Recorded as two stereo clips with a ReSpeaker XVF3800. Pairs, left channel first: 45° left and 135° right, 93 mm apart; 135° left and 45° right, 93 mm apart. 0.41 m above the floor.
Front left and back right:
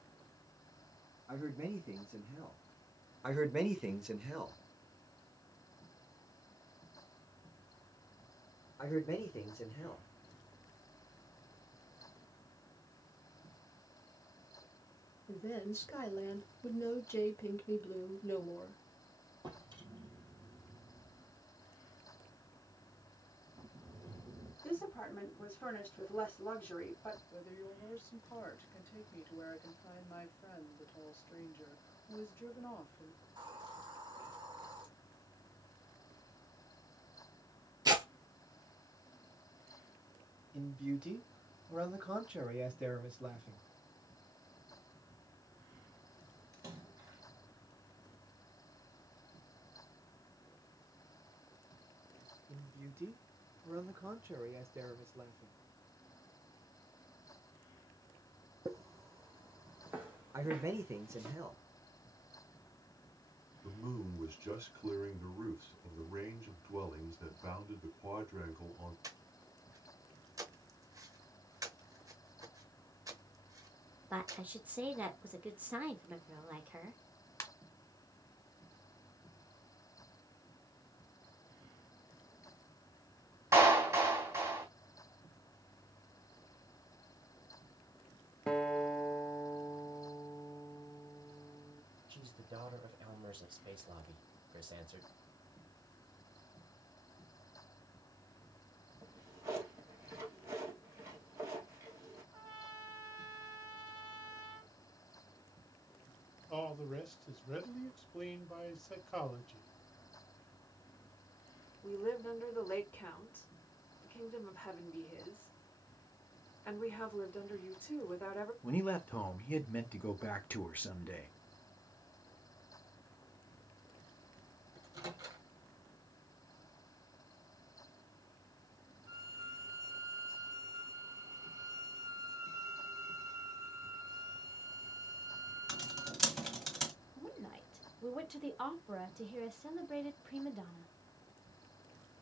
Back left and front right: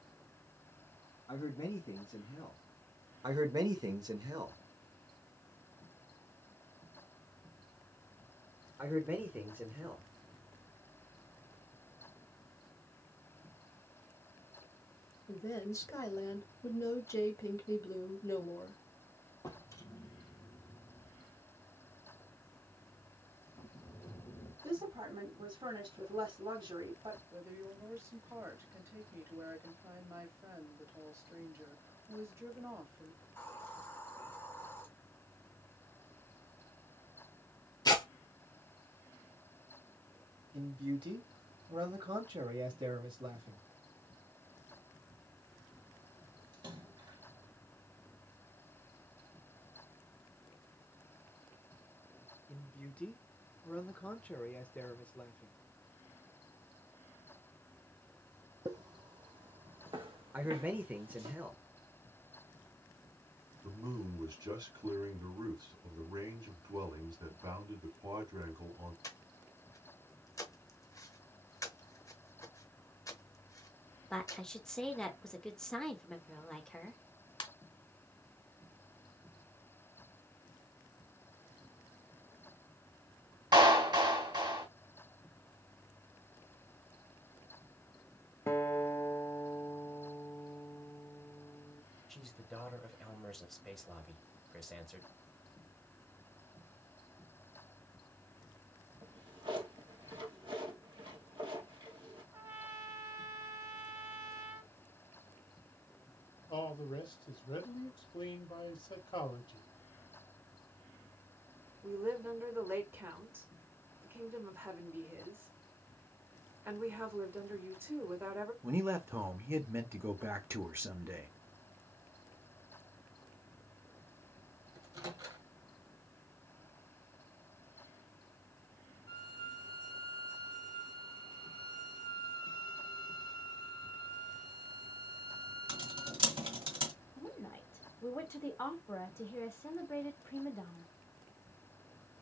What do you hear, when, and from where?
1.3 s a man speaking: 170° left, 2 m
3.2 s a man speaking: 55° right, 1.0 m
8.8 s a man speaking: 10° left, 1.1 m
15.3 s a woman speaking: 95° left, 1.4 m
19.4 s a drawer: 170° right, 2 m
24.6 s a woman speaking: 25° right, 2.5 m
27.3 s a woman speaking: 5° right, 1.7 m
33.2 s a hiss: 165° right, 1.7 m
37.9 s tearing paper: straight behind, 1.3 m
40.5 s a man speaking: 60° right, 2.5 m
46.5 s a splash: 85° right, 2.5 m
52.5 s a man speaking: 165° right, 0.9 m
58.6 s footsteps: 85° right, 0.9 m; by 61.3 s 60° right, 2.5 m
60.3 s a man speaking: 105° right, 1.0 m
63.6 s a man speaking: 80° right, 3 m
69.0 s breathing: straight behind, 0.8 m
74.1 s a woman speaking: 155° right, 1.3 m
77.4 s a ringtone: 105° left, 1.2 m
83.5 s a clap: 80° right, 3 m
88.5 s a guitar: 115° left, 0.5 m
92.1 s a man speaking: 140° right, 1.9 m
99.0 s a drawer: 75° right, 2 m
102.3 s a trumpet: 95° right, 2.5 m
106.5 s a man speaking: 130° left, 1.4 m
111.8 s a woman speaking: 5° right, 1.6 m
118.6 s a man speaking: 10° right, 0.9 m
124.8 s a microwave: 90° right, 1.5 m
129.1 s a violin: 170° left, 1.2 m
135.7 s typing on a keyboard: 40° right, 1.9 m
137.2 s a woman speaking: 140° left, 1.3 m